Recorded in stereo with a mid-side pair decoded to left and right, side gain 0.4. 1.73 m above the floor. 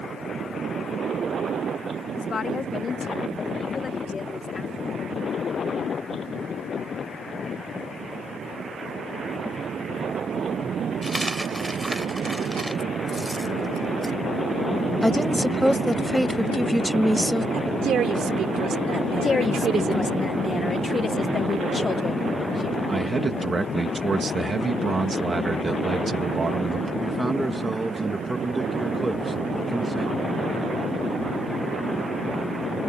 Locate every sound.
2.2 s a woman speaking: 55° left; by 5.0 s 40° left
11.0 s a dropped coin: 15° right
15.0 s a woman speaking: straight ahead
17.5 s a woman speaking: 70° right
18.9 s a woman speaking: 50° left
22.9 s a man speaking: 40° right
27.0 s a man speaking: 20° right